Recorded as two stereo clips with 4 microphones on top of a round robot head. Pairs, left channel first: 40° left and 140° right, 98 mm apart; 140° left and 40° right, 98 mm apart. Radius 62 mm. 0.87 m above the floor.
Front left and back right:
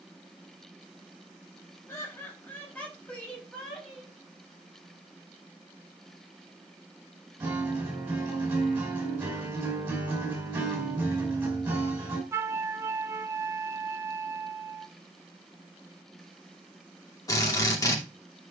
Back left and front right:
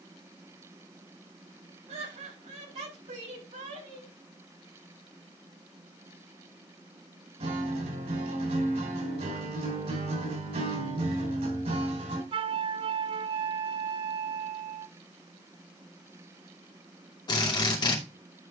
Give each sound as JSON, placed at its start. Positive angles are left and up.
{"t": 1.9, "sound": "laughter", "azimuth_deg": -25, "distance_m": 5.0}
{"t": 7.4, "sound": "a guitar", "azimuth_deg": -70, "distance_m": 3.5}
{"t": 12.3, "sound": "a flute", "azimuth_deg": -75, "distance_m": 0.7}
{"t": 17.3, "sound": "a drill", "azimuth_deg": 95, "distance_m": 2.5}